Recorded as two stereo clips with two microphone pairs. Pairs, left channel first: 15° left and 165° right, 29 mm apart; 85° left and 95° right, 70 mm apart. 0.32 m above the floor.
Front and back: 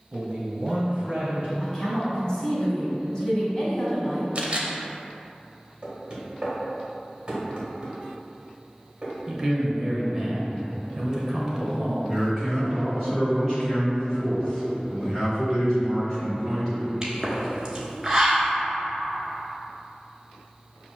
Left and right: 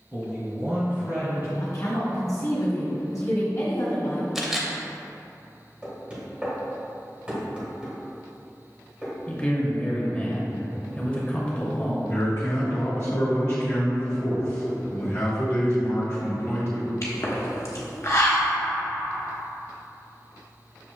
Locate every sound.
0.1 s a man speaking: 130° right, 1.5 m
1.6 s a woman speaking: 80° left, 1.6 m
4.3 s a camera shutter: straight behind, 0.6 m
5.8 s knocking: 155° right, 1.1 m
9.3 s a man speaking: 140° left, 0.9 m
12.1 s a man speaking: 100° left, 1.2 m
17.0 s a pop: 125° left, 1.0 m